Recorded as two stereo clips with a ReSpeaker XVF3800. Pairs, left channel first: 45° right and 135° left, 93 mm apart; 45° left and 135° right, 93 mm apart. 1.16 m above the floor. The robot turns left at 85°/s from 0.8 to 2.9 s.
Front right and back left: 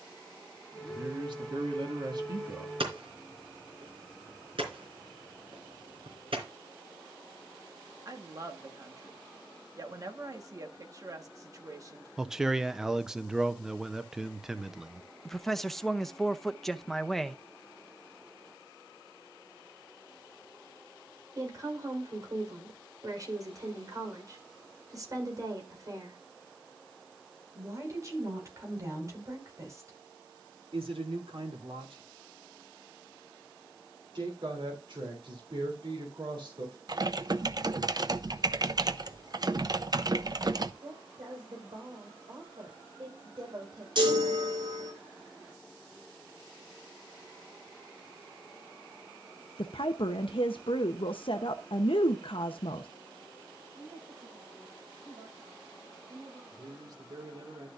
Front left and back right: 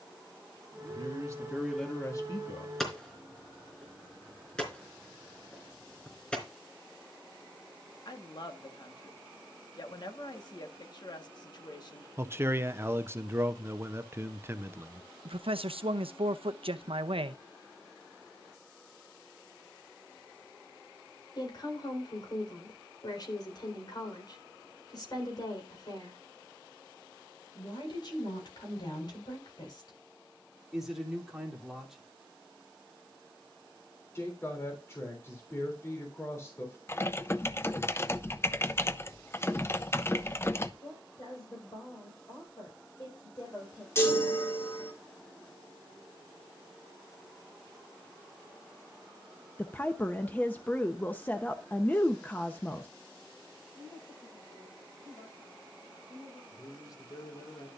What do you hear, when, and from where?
0.9 s a man speaking: 155° right, 1.9 m; by 2.7 s 50° left, 1.9 m
2.8 s hammering: 130° left, 3.5 m; by 6.4 s 125° left, 3.5 m
8.1 s a woman speaking: 80° left, 1.4 m
12.2 s a man speaking: 150° right, 0.7 m
15.2 s a man speaking: 135° right, 0.7 m
21.4 s a woman speaking: 85° left, 4 m
27.6 s a woman speaking: 80° left, 5 m
30.7 s a man speaking: 140° left, 3 m
34.1 s a woman speaking: 105° left, 3 m
36.9 s typing on a keyboard: 100° left, 0.6 m
40.8 s a woman speaking: 95° left, 5 m
44.0 s a chime: 105° left, 3 m
49.6 s a woman speaking: 25° right, 0.8 m
53.8 s a woman speaking: 95° left, 7.5 m
56.5 s a man speaking: 90° left, 3.5 m